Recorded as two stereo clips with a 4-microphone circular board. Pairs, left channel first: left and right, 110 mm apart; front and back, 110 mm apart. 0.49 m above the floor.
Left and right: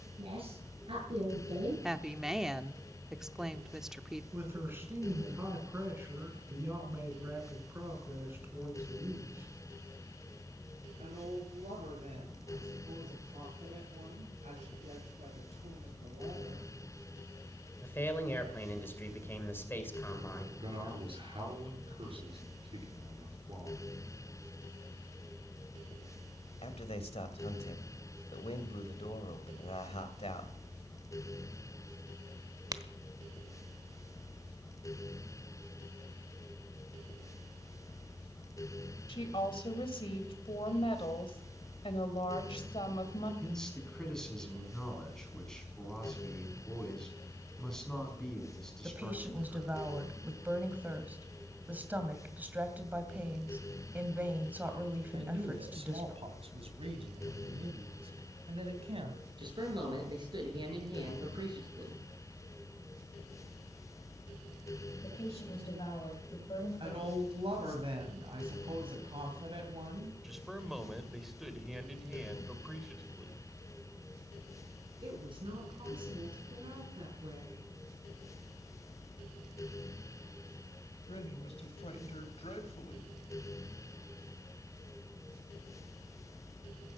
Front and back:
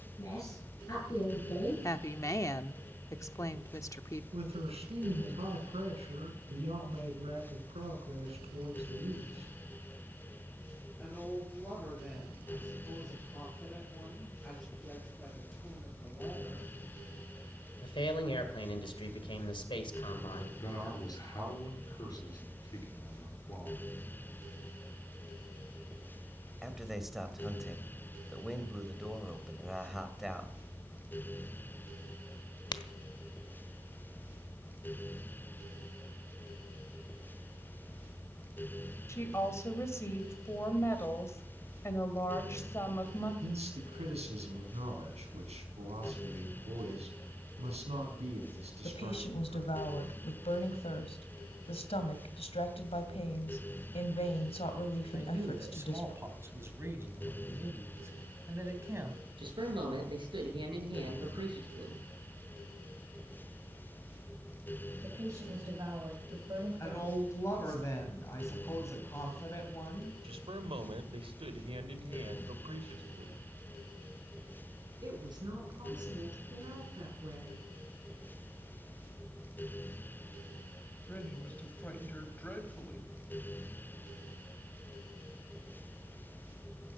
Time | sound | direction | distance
0.2 | a woman speaking | 55° right | 7 m
1.8 | a woman speaking | 10° right | 0.8 m
4.3 | a man speaking | 160° right | 5.5 m
11.0 | a woman speaking | 85° right | 9.5 m
17.8 | a man speaking | 25° left | 2.5 m
20.6 | a man speaking | 55° right | 8 m
26.6 | a man speaking | 90° left | 2.0 m
32.7 | a crack | 40° right | 1.1 m
39.1 | a woman speaking | 60° left | 2.5 m
43.4 | a man speaking | 175° left | 5.5 m
48.8 | a woman speaking | 15° right | 2.5 m
55.1 | a man speaking | 115° right | 3 m
59.4 | a man speaking | 135° right | 6.5 m
65.0 | a woman speaking | 130° left | 3.5 m
66.8 | a woman speaking | 60° right | 3 m
70.2 | a man speaking | straight behind | 2 m
75.0 | a woman speaking | 130° right | 7 m
81.1 | a man speaking | 75° left | 3.5 m